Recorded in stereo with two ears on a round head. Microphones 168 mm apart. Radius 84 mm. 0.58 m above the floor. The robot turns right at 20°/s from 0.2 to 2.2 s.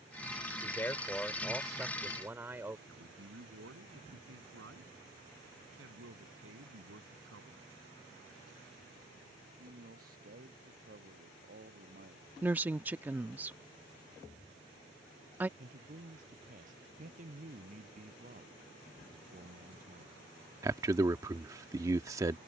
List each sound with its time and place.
0.6 s a man speaking: 160° left; by 2.8 s 165° right
2.9 s a man speaking: 80° right
9.4 s a man speaking: 55° right (ahead or behind)
12.4 s a woman speaking: 10° right (ahead or behind)
15.6 s a man speaking: 45° right (ahead or behind)
20.6 s a man speaking: 20° right (ahead or behind)